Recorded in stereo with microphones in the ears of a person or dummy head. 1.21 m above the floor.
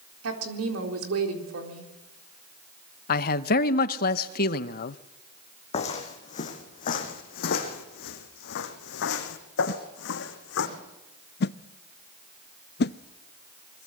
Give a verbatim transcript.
Captain Nemo was waiting for me. I have very much less feeling of...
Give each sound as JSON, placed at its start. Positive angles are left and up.
{"t": 0.2, "sound": "a woman speaking", "side_deg": -85, "distance_m": 4.0}
{"t": 3.1, "sound": "a man speaking", "side_deg": 55, "distance_m": 0.7}
{"t": 5.7, "sound": "footsteps", "side_deg": 35, "distance_m": 4.0}
{"t": 9.7, "sound": "a whoosh", "side_deg": 50, "distance_m": 0.5}